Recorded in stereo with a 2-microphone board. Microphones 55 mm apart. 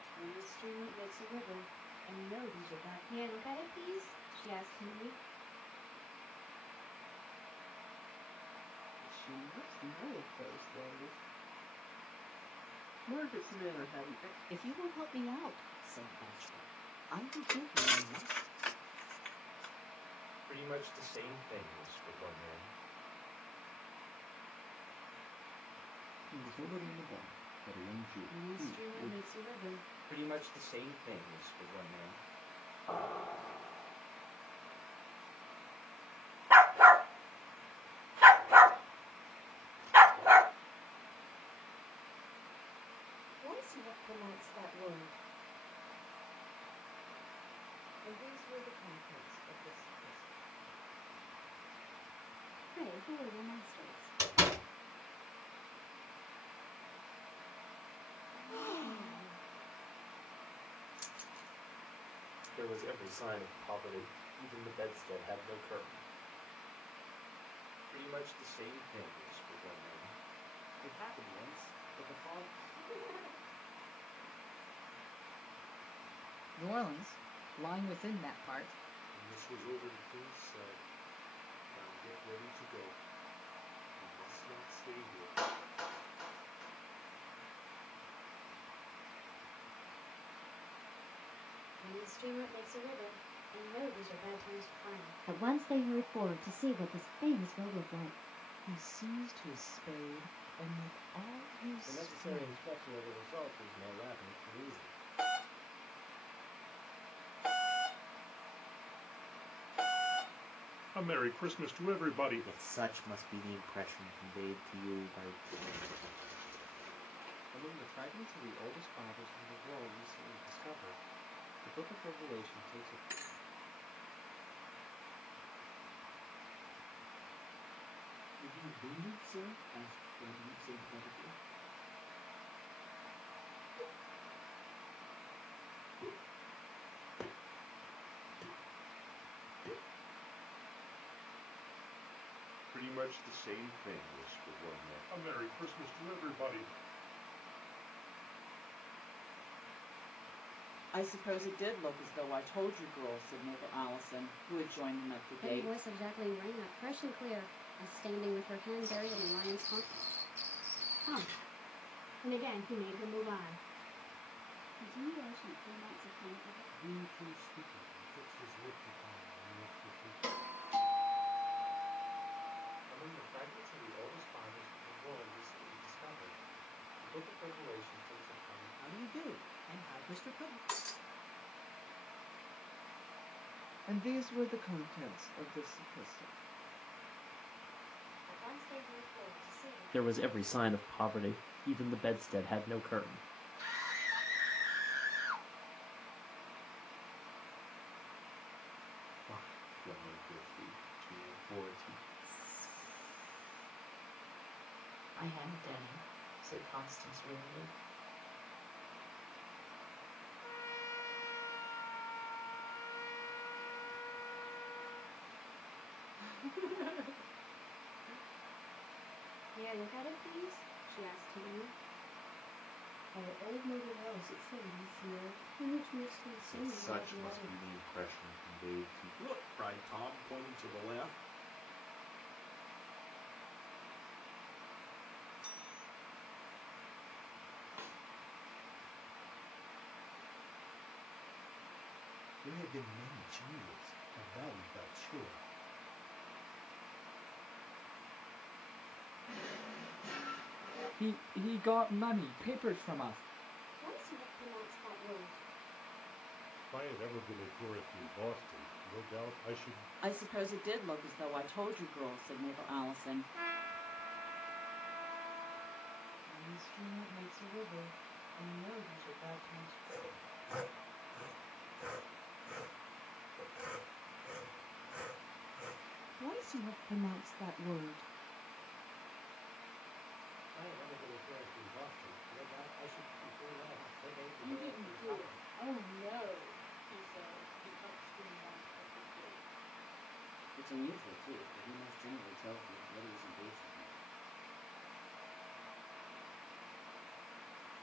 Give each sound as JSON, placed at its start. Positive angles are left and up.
{"t": 0.2, "sound": "a woman speaking", "side_deg": -60, "distance_m": 1.8}
{"t": 3.1, "sound": "a woman speaking", "side_deg": 20, "distance_m": 2.5}
{"t": 9.0, "sound": "a woman speaking", "side_deg": 35, "distance_m": 1.1}
{"t": 14.5, "sound": "a woman speaking", "side_deg": -10, "distance_m": 0.8}
{"t": 17.3, "sound": "crushing", "side_deg": 15, "distance_m": 2.0}
{"t": 20.5, "sound": "a man speaking", "side_deg": -70, "distance_m": 3.0}
{"t": 26.3, "sound": "a man speaking", "side_deg": -35, "distance_m": 1.1}
{"t": 28.3, "sound": "a woman speaking", "side_deg": -50, "distance_m": 2.5}
{"t": 30.1, "sound": "a man speaking", "side_deg": -65, "distance_m": 2.5}
{"t": 32.9, "sound": "an explosion", "side_deg": 10, "distance_m": 2.5}
{"t": 36.5, "sound": "a dog barking", "side_deg": -50, "distance_m": 0.8}
{"t": 43.4, "sound": "a woman speaking", "side_deg": -60, "distance_m": 2.5}
{"t": 48.0, "sound": "a woman speaking", "side_deg": -50, "distance_m": 2.0}
{"t": 52.8, "sound": "a woman speaking", "side_deg": 35, "distance_m": 1.5}
{"t": 54.2, "sound": "a door slam", "side_deg": -85, "distance_m": 3.5}
{"t": 58.4, "sound": "a gasp", "side_deg": 50, "distance_m": 0.7}
{"t": 61.0, "sound": "keys jangling", "side_deg": -30, "distance_m": 1.2}
{"t": 62.6, "sound": "a man speaking", "side_deg": -65, "distance_m": 3.0}
{"t": 67.9, "sound": "a man speaking", "side_deg": -70, "distance_m": 2.5}
{"t": 70.8, "sound": "a man speaking", "side_deg": 25, "distance_m": 1.1}
{"t": 72.5, "sound": "laughter", "side_deg": -65, "distance_m": 3.0}
{"t": 76.6, "sound": "a man speaking", "side_deg": 15, "distance_m": 0.7}
{"t": 79.1, "sound": "a man speaking", "side_deg": 45, "distance_m": 1.3}
{"t": 85.4, "sound": "a clap", "side_deg": -5, "distance_m": 1.6}
{"t": 91.8, "sound": "a woman speaking", "side_deg": -70, "distance_m": 3.5}
{"t": 95.3, "sound": "a woman speaking", "side_deg": -40, "distance_m": 0.7}
{"t": 98.7, "sound": "a woman speaking", "side_deg": 10, "distance_m": 0.8}
{"t": 101.9, "sound": "a man speaking", "side_deg": -10, "distance_m": 0.9}
{"t": 105.2, "sound": "a doorbell", "side_deg": -15, "distance_m": 1.1}
{"t": 111.0, "sound": "a man speaking", "side_deg": -10, "distance_m": 0.7}
{"t": 112.5, "sound": "a man speaking", "side_deg": -50, "distance_m": 1.0}
{"t": 115.4, "sound": "crumpling", "side_deg": -45, "distance_m": 2.5}
{"t": 117.5, "sound": "a man speaking", "side_deg": -20, "distance_m": 0.9}
{"t": 123.1, "sound": "a thud", "side_deg": -55, "distance_m": 0.9}
{"t": 128.4, "sound": "a man speaking", "side_deg": -35, "distance_m": 1.9}
{"t": 133.8, "sound": "a cowbell", "side_deg": -60, "distance_m": 2.5}
{"t": 136.0, "sound": "a pop", "side_deg": -5, "distance_m": 2.5}
{"t": 142.7, "sound": "a man speaking", "side_deg": -50, "distance_m": 1.2}
{"t": 145.1, "sound": "a man speaking", "side_deg": -55, "distance_m": 2.5}
{"t": 150.9, "sound": "a woman speaking", "side_deg": 40, "distance_m": 1.3}
{"t": 155.4, "sound": "a woman speaking", "side_deg": -25, "distance_m": 0.7}
{"t": 158.8, "sound": "cutlery clinking", "side_deg": -50, "distance_m": 2.5}
{"t": 161.1, "sound": "a woman speaking", "side_deg": -70, "distance_m": 3.0}
{"t": 164.8, "sound": "a woman speaking", "side_deg": -45, "distance_m": 1.4}
{"t": 166.7, "sound": "a man speaking", "side_deg": -70, "distance_m": 2.5}
{"t": 170.2, "sound": "a doorbell", "side_deg": -30, "distance_m": 1.8}
{"t": 172.9, "sound": "a man speaking", "side_deg": -60, "distance_m": 2.5}
{"t": 178.8, "sound": "a man speaking", "side_deg": 10, "distance_m": 0.7}
{"t": 180.7, "sound": "breaking glass", "side_deg": 15, "distance_m": 2.5}
{"t": 183.9, "sound": "a woman speaking", "side_deg": -15, "distance_m": 0.7}
{"t": 188.3, "sound": "a woman speaking", "side_deg": -80, "distance_m": 3.5}
{"t": 189.9, "sound": "a man speaking", "side_deg": 10, "distance_m": 0.6}
{"t": 193.6, "sound": "a scream", "side_deg": -75, "distance_m": 2.5}
{"t": 199.3, "sound": "a man speaking", "side_deg": 10, "distance_m": 1.5}
{"t": 202.2, "sound": "whispering", "side_deg": 25, "distance_m": 0.5}
{"t": 205.2, "sound": "a woman speaking", "side_deg": -70, "distance_m": 2.5}
{"t": 210.4, "sound": "a trumpet", "side_deg": 75, "distance_m": 0.9}
{"t": 216.2, "sound": "laughter", "side_deg": -45, "distance_m": 2.5}
{"t": 219.6, "sound": "a woman speaking", "side_deg": 50, "distance_m": 1.3}
{"t": 223.1, "sound": "a woman speaking", "side_deg": -25, "distance_m": 1.4}
{"t": 226.5, "sound": "a man speaking", "side_deg": 45, "distance_m": 1.5}
{"t": 229.2, "sound": "a man speaking", "side_deg": -5, "distance_m": 1.9}
{"t": 235.4, "sound": "a chime", "side_deg": -20, "distance_m": 1.3}
{"t": 237.8, "sound": "a snare drum", "side_deg": -50, "distance_m": 0.7}
{"t": 242.4, "sound": "a man speaking", "side_deg": -10, "distance_m": 1.2}
{"t": 249.3, "sound": "a drawer", "side_deg": 10, "distance_m": 1.8}
{"t": 251.0, "sound": "a man speaking", "side_deg": -25, "distance_m": 0.8}
{"t": 253.8, "sound": "a woman speaking", "side_deg": -55, "distance_m": 2.5}
{"t": 256.7, "sound": "a man speaking", "side_deg": 15, "distance_m": 0.9}
{"t": 260.0, "sound": "a woman speaking", "side_deg": -30, "distance_m": 0.9}
{"t": 263.3, "sound": "a trumpet", "side_deg": -75, "distance_m": 3.0}
{"t": 266.3, "sound": "a woman speaking", "side_deg": -80, "distance_m": 3.0}
{"t": 269.9, "sound": "sawing", "side_deg": -20, "distance_m": 1.8}
{"t": 276.2, "sound": "a woman speaking", "side_deg": -5, "distance_m": 0.6}
{"t": 280.6, "sound": "a man speaking", "side_deg": -55, "distance_m": 2.0}
{"t": 284.4, "sound": "a woman speaking", "side_deg": -70, "distance_m": 3.0}
{"t": 290.6, "sound": "a man speaking", "side_deg": 60, "distance_m": 1.5}